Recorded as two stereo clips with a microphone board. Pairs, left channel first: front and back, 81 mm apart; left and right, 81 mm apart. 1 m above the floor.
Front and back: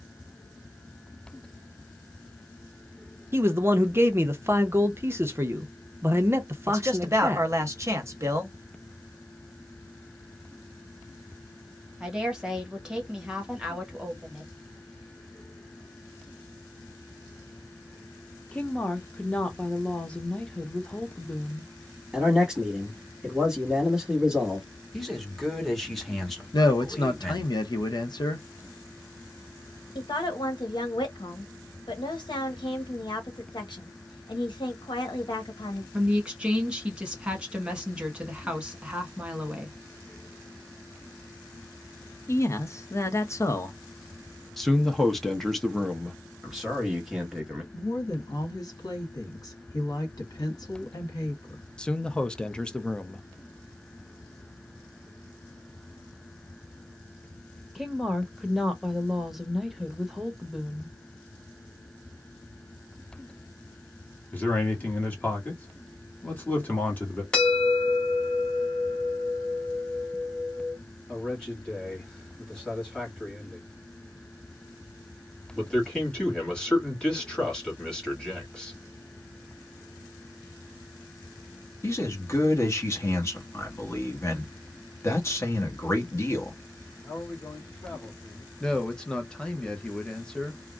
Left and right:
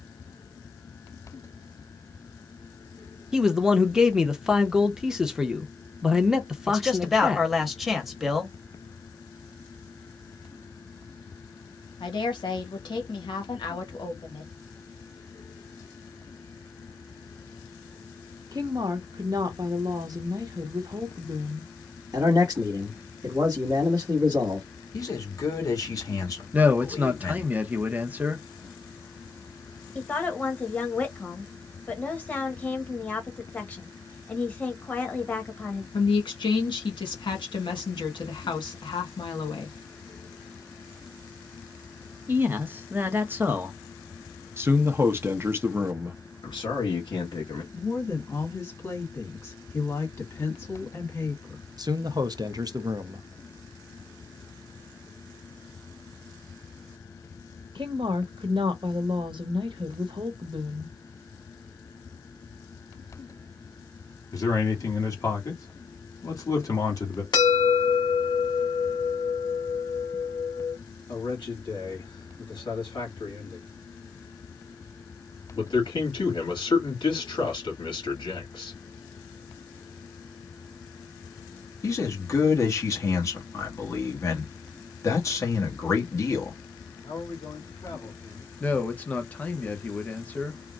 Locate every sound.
3.3 s a man speaking: 165° right, 0.6 m
6.7 s a man speaking: 175° right, 0.9 m
12.0 s a woman speaking: 100° left, 1.1 m
18.5 s a woman speaking: 75° right, 0.9 m
22.1 s a man speaking: 95° right, 1.2 m
24.9 s a man speaking: 85° left, 1.1 m
26.5 s a man speaking: 20° right, 0.6 m
29.9 s a woman speaking: 20° left, 1.1 m
35.9 s a woman speaking: 100° left, 1.3 m
42.3 s a man speaking: 35° right, 0.7 m
44.6 s a man speaking: 85° right, 0.7 m
46.4 s a man speaking: 90° left, 1.8 m
47.7 s a woman speaking: 35° left, 1.6 m
51.8 s a man speaking: 80° right, 0.5 m
57.8 s a woman speaking: 95° right, 0.8 m
64.3 s a man speaking: 65° left, 1.1 m
67.3 s a bell: 75° left, 1.5 m
71.1 s a man speaking: 80° left, 1.8 m
75.6 s a man speaking: 80° left, 1.8 m
81.8 s a man speaking: 45° left, 1.0 m
87.0 s a man speaking: 65° left, 1.7 m
88.6 s a man speaking: 60° left, 0.6 m